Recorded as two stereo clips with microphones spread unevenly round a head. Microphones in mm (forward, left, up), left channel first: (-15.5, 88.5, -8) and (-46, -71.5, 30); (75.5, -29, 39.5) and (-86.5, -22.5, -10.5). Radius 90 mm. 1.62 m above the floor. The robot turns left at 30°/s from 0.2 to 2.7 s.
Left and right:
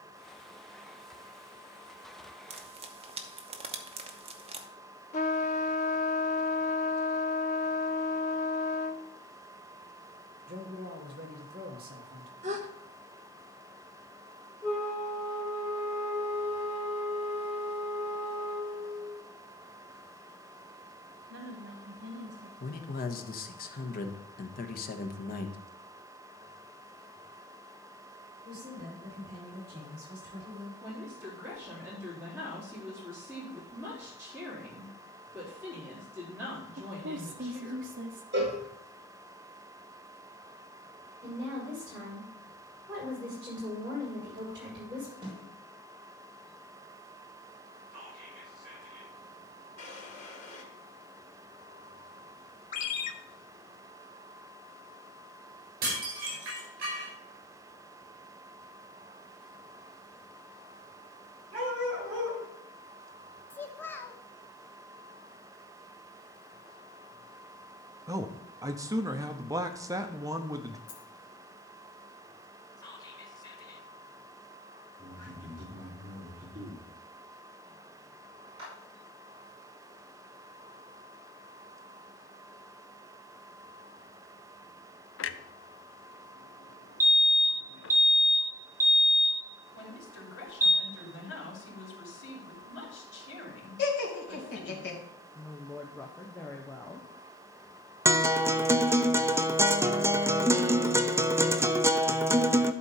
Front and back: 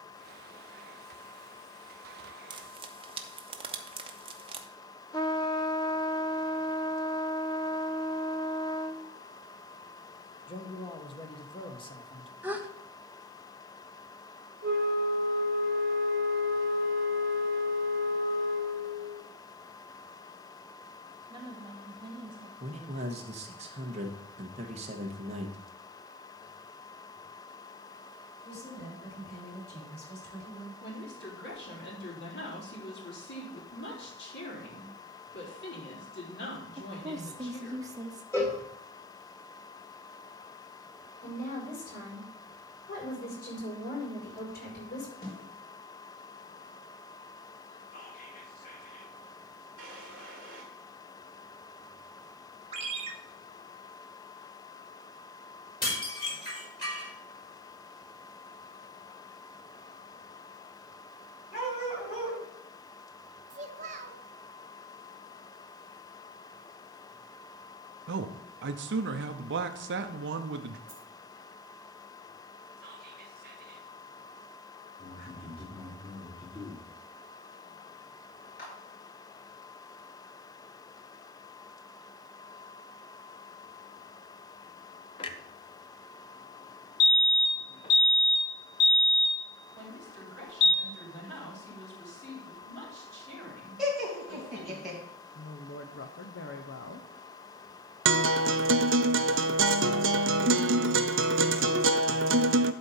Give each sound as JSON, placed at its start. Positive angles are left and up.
{"t": 2.5, "sound": "frying", "azimuth_deg": -110, "distance_m": 0.8}
{"t": 5.1, "sound": "a trumpet", "azimuth_deg": 30, "distance_m": 0.6}
{"t": 10.5, "sound": "a man speaking", "azimuth_deg": -60, "distance_m": 1.4}
{"t": 12.4, "sound": "a gasp", "azimuth_deg": -90, "distance_m": 0.8}
{"t": 14.6, "sound": "a flute", "azimuth_deg": 175, "distance_m": 1.5}
{"t": 21.3, "sound": "a woman speaking", "azimuth_deg": -110, "distance_m": 1.4}
{"t": 22.6, "sound": "a man speaking", "azimuth_deg": 115, "distance_m": 1.2}
{"t": 28.4, "sound": "a woman speaking", "azimuth_deg": -30, "distance_m": 5.5}
{"t": 30.8, "sound": "a woman speaking", "azimuth_deg": -25, "distance_m": 3.5}
{"t": 36.8, "sound": "a woman speaking", "azimuth_deg": -110, "distance_m": 0.8}
{"t": 38.3, "sound": "a cowbell", "azimuth_deg": -75, "distance_m": 2.0}
{"t": 41.2, "sound": "a woman speaking", "azimuth_deg": -35, "distance_m": 5.0}
{"t": 45.2, "sound": "a snare drum", "azimuth_deg": -35, "distance_m": 4.5}
{"t": 47.9, "sound": "whispering", "azimuth_deg": -35, "distance_m": 4.0}
{"t": 49.8, "sound": "a drawer", "azimuth_deg": 125, "distance_m": 3.0}
{"t": 52.7, "sound": "a ringtone", "azimuth_deg": 115, "distance_m": 1.1}
{"t": 55.8, "sound": "dishes clattering", "azimuth_deg": -60, "distance_m": 4.0}
{"t": 61.5, "sound": "a dog barking", "azimuth_deg": -50, "distance_m": 6.0}
{"t": 63.5, "sound": "a child speaking", "azimuth_deg": 170, "distance_m": 0.8}
{"t": 68.1, "sound": "a man speaking", "azimuth_deg": -170, "distance_m": 0.6}
{"t": 70.9, "sound": "a dropped coin", "azimuth_deg": 75, "distance_m": 2.0}
{"t": 72.8, "sound": "whispering", "azimuth_deg": 145, "distance_m": 1.8}
{"t": 75.0, "sound": "a man speaking", "azimuth_deg": -55, "distance_m": 3.0}
{"t": 78.6, "sound": "a clap", "azimuth_deg": -40, "distance_m": 4.5}
{"t": 85.2, "sound": "a clunk", "azimuth_deg": 60, "distance_m": 0.5}
{"t": 87.0, "sound": "a fire alarm", "azimuth_deg": -15, "distance_m": 1.7}
{"t": 89.7, "sound": "a woman speaking", "azimuth_deg": 70, "distance_m": 3.5}
{"t": 93.8, "sound": "laughter", "azimuth_deg": 90, "distance_m": 3.0}
{"t": 95.3, "sound": "a woman speaking", "azimuth_deg": -5, "distance_m": 0.7}
{"t": 98.0, "sound": "a guitar", "azimuth_deg": -175, "distance_m": 0.5}